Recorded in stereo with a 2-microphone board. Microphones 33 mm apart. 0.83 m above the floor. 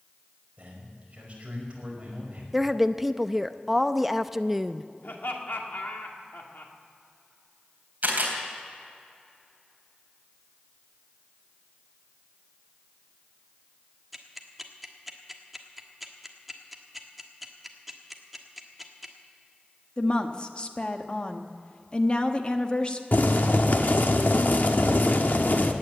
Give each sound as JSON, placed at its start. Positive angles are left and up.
{"t": 0.6, "sound": "a man speaking", "side_deg": -35, "distance_m": 5.0}
{"t": 2.5, "sound": "a woman speaking", "side_deg": -5, "distance_m": 0.6}
{"t": 5.0, "sound": "laughter", "side_deg": 70, "distance_m": 2.5}
{"t": 8.0, "sound": "a camera shutter", "side_deg": -50, "distance_m": 3.5}
{"t": 14.1, "sound": "ticking", "side_deg": -5, "distance_m": 1.4}
{"t": 20.0, "sound": "a woman speaking", "side_deg": 30, "distance_m": 1.1}
{"t": 23.1, "sound": "boiling", "side_deg": 60, "distance_m": 1.1}